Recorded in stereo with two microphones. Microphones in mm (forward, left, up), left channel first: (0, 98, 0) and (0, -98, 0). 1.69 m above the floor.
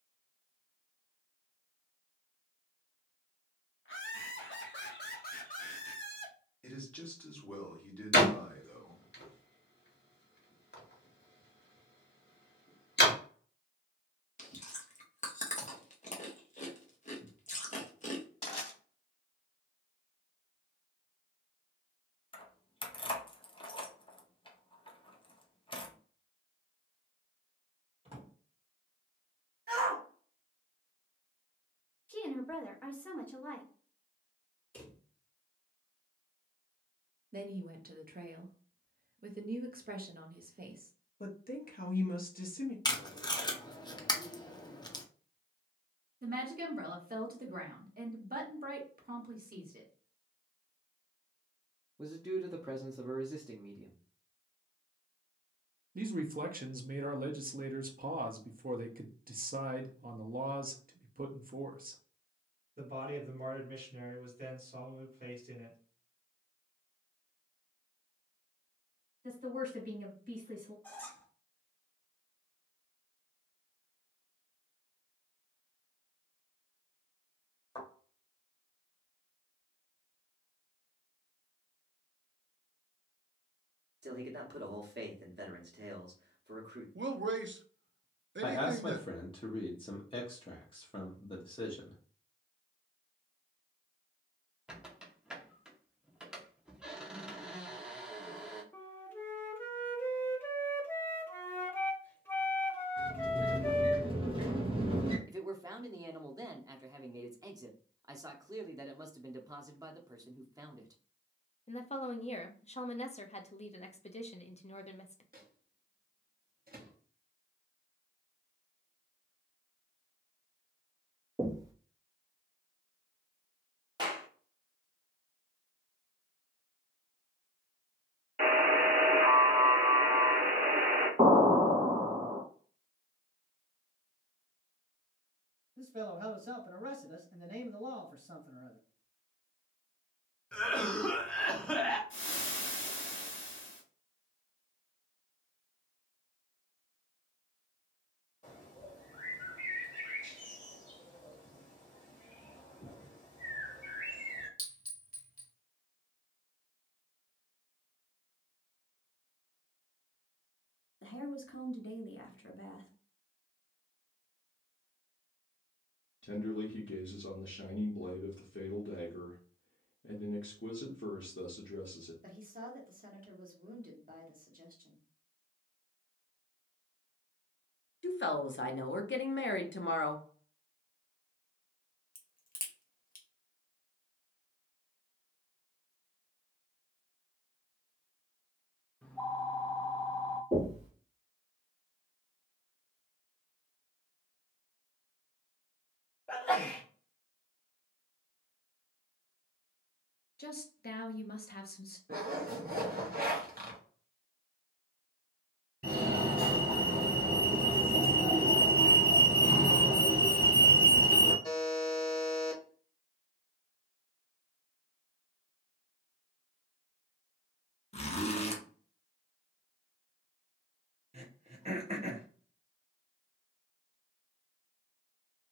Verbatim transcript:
It is just as well he did die, though. She and her brother are so much alike. Then he went to the trail, with a new expression on his face. But think how he must disseminate. The magic umbrella fell to the ground, and Button-Bright promptly seized it. Was it due to the presence of a resisting medium? These reflections made our legislators pause before they could decide on the laws to be put in force. The body of the martyred missionary was then solemnly placed in it. That's the worst of being a beastly soul. Still, he could not put a whole faith in veterans' tales for recruit. We'll race. I asked my that... friend to read some extracts from the decision. Found in the animal den after having made its exit, I saw clearly that it must have been deposited by the person who found it. In the following year, Shalmaneser had to lead an expedition into northern Mesopotamia. This fellow held us up and arrested us in the name of the law for something or other. The hair was combed daily after a bath. Tenderly he gazes on the shining blade of the fatal dagger, and in exquisite verse thus addresses it. But he saw that the senator was wounded by the suggestion. Two fellows I know are getting married tomorrow. Just now you must have some...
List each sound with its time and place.
3.9 s laughter: 80° left, 1.1 m; by 6.3 s 25° left (ahead or behind), 1.2 m
6.6 s a man speaking: 10° left (ahead or behind), 1.6 m
8.1 s a door slam: 60° left (ahead or behind), 1.1 m
14.4 s chewing: 40° left (ahead or behind), 0.8 m
18.4 s crushing: 35° left (ahead or behind), 1.6 m
22.3 s keys jangling: 25° left (ahead or behind), 0.6 m
28.1 s a drawer: 30° right (ahead or behind), 1.5 m
29.7 s a shout: 50° right (ahead or behind), 1.5 m
32.1 s a woman speaking: 10° left (ahead or behind), 1.0 m
34.7 s a drawer: 10° left (ahead or behind), 1.6 m
37.3 s a woman speaking: 50° right (ahead or behind), 0.7 m
41.2 s a woman speaking: 45° left (ahead or behind), 0.8 m
42.9 s tape being pulled: 20° left (ahead or behind), 0.5 m
46.2 s a woman speaking: 50° right (ahead or behind), 1.1 m
52.0 s a man speaking: 20° right (ahead or behind), 0.5 m
56.0 s a man speaking: 45° right (ahead or behind), 0.6 m
62.8 s a man speaking: 50° right (ahead or behind), 1.9 m
69.2 s a woman speaking: 45° right (ahead or behind), 2.0 m
70.8 s a squeak: 10° left (ahead or behind), 1.1 m
77.8 s a thud: 20° left (ahead or behind), 2.0 m
84.0 s a man speaking: 60° right (ahead or behind), 1.1 m
87.0 s a man speaking: 70° right (ahead or behind), 0.5 m
88.4 s a man speaking: 25° left (ahead or behind), 0.7 m
94.7 s a squeak: 5° right (ahead or behind), 0.8 m
98.7 s a flute: 10° left (ahead or behind), 0.7 m
103.0 s a sliding door: 25° right (ahead or behind), 1.0 m
105.3 s a man speaking: 20° right (ahead or behind), 0.7 m
111.7 s a woman speaking: 35° left (ahead or behind), 0.5 m
115.3 s a microwave: 50° right (ahead or behind), 0.7 m
121.4 s knocking: 20° right (ahead or behind), 0.5 m
124.0 s a clap: 20° right (ahead or behind), 1.3 m
128.4 s a buzzer: 45° right (ahead or behind), 1.4 m
131.2 s an explosion: 25° right (ahead or behind), 0.9 m
135.8 s a man speaking: 45° right (ahead or behind), 1.9 m
140.5 s a cough: 5° left (ahead or behind), 0.8 m
142.1 s frying: 70° left (ahead or behind), 1.0 m
148.4 s a bird: 40° left (ahead or behind), 1.2 m
154.6 s a clink: 45° left (ahead or behind), 1.5 m
161.0 s a woman speaking: 80° left, 0.8 m
166.2 s a man speaking: 70° left (ahead or behind), 0.8 m
172.2 s a woman speaking: 45° right (ahead or behind), 1.1 m
178.0 s a woman speaking: 70° left (ahead or behind), 0.6 m
182.2 s a crack: 45° left (ahead or behind), 0.8 m
189.0 s a phone ringing: 5° left (ahead or behind), 0.6 m
190.5 s knocking: 30° right (ahead or behind), 1.9 m
196.3 s a sneeze: 5° left (ahead or behind), 1.6 m
200.4 s a woman speaking: 50° left (ahead or behind), 0.6 m
202.1 s a zipper: 50° right (ahead or behind), 0.9 m
205.8 s a fire alarm: 50° right (ahead or behind), 1.8 m
211.4 s a buzzer: 20° left (ahead or behind), 1.6 m
217.9 s a zipper: 30° left (ahead or behind), 0.6 m
221.1 s throat clearing: 35° right (ahead or behind), 0.9 m